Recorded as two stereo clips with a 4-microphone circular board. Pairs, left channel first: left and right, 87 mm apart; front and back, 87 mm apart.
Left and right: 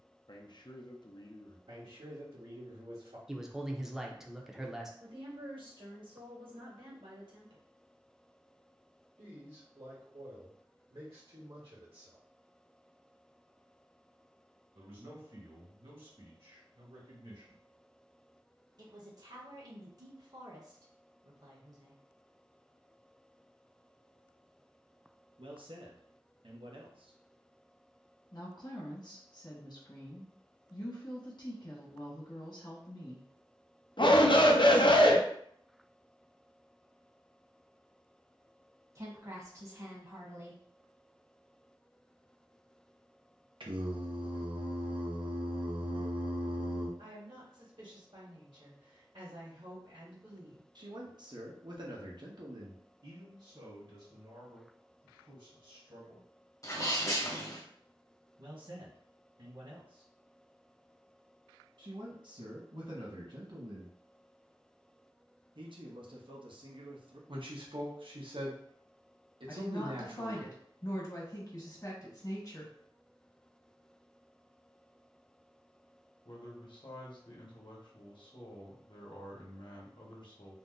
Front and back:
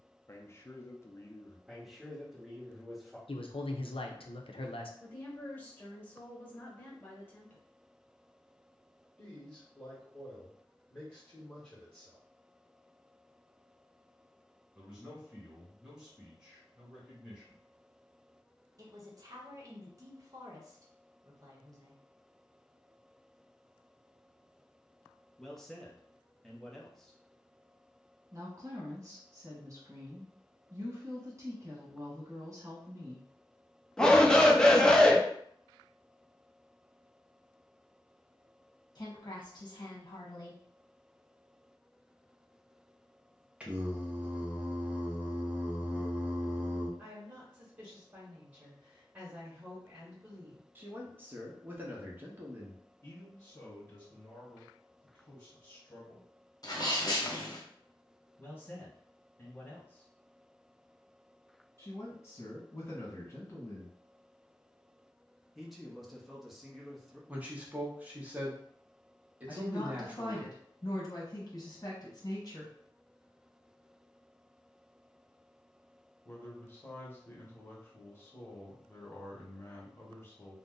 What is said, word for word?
I am sure that the reader who was He was holding his light to look at her less. But the Emperor's stern soul was not bent by the temple. Ease, like oil, makes too much of itself. There was no feel, no speech, no recognition. It was a tower in the deep forest, replied Jose. Well said. And what else? Now, Clarence, said Miss Green, you fill the tea kettle while the girls help me. Kemp grasped his hand heartily. I am not suspicious by nature, as I hope and believe. She went, sir, with another gentleman. Even so does the Narva Acosa struggle. Well said. And what else? She went, sir, with another gentleman. He too must have felt a singular thrill. When she spoke, she said, it's only natural. I do not define it, nor do I think you suspect its nature. Whether besides the intellectual soul there are in man other souls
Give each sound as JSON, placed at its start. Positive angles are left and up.
{"t": 0.3, "sound": "a man speaking", "azimuth_deg": 60, "distance_m": 0.6}
{"t": 1.7, "sound": "a man speaking", "azimuth_deg": -95, "distance_m": 1.1}
{"t": 3.3, "sound": "a man speaking", "azimuth_deg": -5, "distance_m": 0.6}
{"t": 5.0, "sound": "a woman speaking", "azimuth_deg": -70, "distance_m": 1.3}
{"t": 9.2, "sound": "a man speaking", "azimuth_deg": -70, "distance_m": 1.1}
{"t": 14.8, "sound": "a man speaking", "azimuth_deg": -100, "distance_m": 1.2}
{"t": 18.8, "sound": "a man speaking", "azimuth_deg": -130, "distance_m": 1.0}
{"t": 25.4, "sound": "a man speaking", "azimuth_deg": -85, "distance_m": 0.8}
{"t": 28.3, "sound": "a woman speaking", "azimuth_deg": 125, "distance_m": 1.3}
{"t": 34.0, "sound": "a shout", "azimuth_deg": 80, "distance_m": 0.5}
{"t": 39.0, "sound": "a woman speaking", "azimuth_deg": -40, "distance_m": 1.1}
{"t": 43.6, "sound": "singing", "azimuth_deg": -105, "distance_m": 0.6}
{"t": 47.0, "sound": "a woman speaking", "azimuth_deg": -115, "distance_m": 1.3}
{"t": 50.8, "sound": "a man speaking", "azimuth_deg": -115, "distance_m": 0.9}
{"t": 53.0, "sound": "a man speaking", "azimuth_deg": -50, "distance_m": 1.1}
{"t": 56.6, "sound": "a sneeze", "azimuth_deg": 40, "distance_m": 1.1}
{"t": 58.4, "sound": "a man speaking", "azimuth_deg": -65, "distance_m": 1.4}
{"t": 61.8, "sound": "a man speaking", "azimuth_deg": -60, "distance_m": 1.5}
{"t": 65.5, "sound": "a man speaking", "azimuth_deg": -90, "distance_m": 0.8}
{"t": 67.3, "sound": "a man speaking", "azimuth_deg": -105, "distance_m": 0.9}
{"t": 69.5, "sound": "a woman speaking", "azimuth_deg": 45, "distance_m": 1.2}
{"t": 76.2, "sound": "a man speaking", "azimuth_deg": 65, "distance_m": 0.9}